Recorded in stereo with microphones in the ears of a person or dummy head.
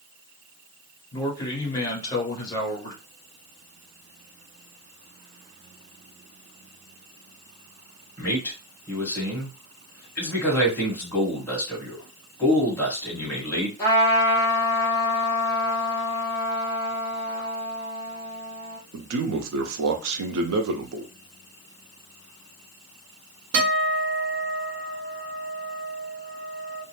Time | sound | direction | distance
1.1 | a man speaking | 15° left (ahead or behind) | 1.2 m
8.2 | a man speaking | 5° left (ahead or behind) | 1.5 m
13.8 | a trumpet | 10° left (ahead or behind) | 0.9 m
18.9 | a man speaking | 80° right | 0.7 m
23.5 | a guitar | 65° right (ahead or behind) | 0.9 m